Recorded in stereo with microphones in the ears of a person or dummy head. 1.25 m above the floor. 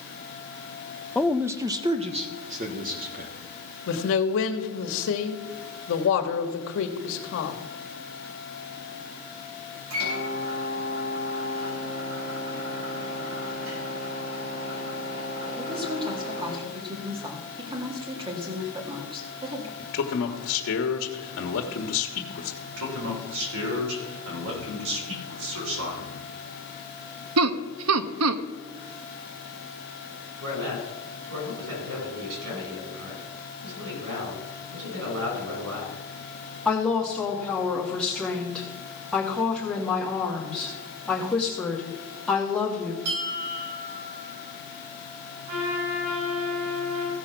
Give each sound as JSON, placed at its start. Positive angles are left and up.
{"t": 1.1, "sound": "a man speaking", "side_deg": 5, "distance_m": 0.5}
{"t": 3.9, "sound": "a man speaking", "side_deg": 65, "distance_m": 1.5}
{"t": 9.9, "sound": "a microwave", "side_deg": -70, "distance_m": 4.5}
{"t": 15.6, "sound": "a woman speaking", "side_deg": -20, "distance_m": 1.9}
{"t": 19.8, "sound": "a man speaking", "side_deg": 65, "distance_m": 1.4}
{"t": 22.6, "sound": "a man speaking", "side_deg": -70, "distance_m": 4.0}
{"t": 27.4, "sound": "laughter", "side_deg": -80, "distance_m": 0.8}
{"t": 30.4, "sound": "a man speaking", "side_deg": -80, "distance_m": 6.0}
{"t": 36.6, "sound": "a woman speaking", "side_deg": 5, "distance_m": 2.5}
{"t": 43.0, "sound": "a bell", "side_deg": -85, "distance_m": 6.5}
{"t": 45.5, "sound": "a trumpet", "side_deg": -80, "distance_m": 4.5}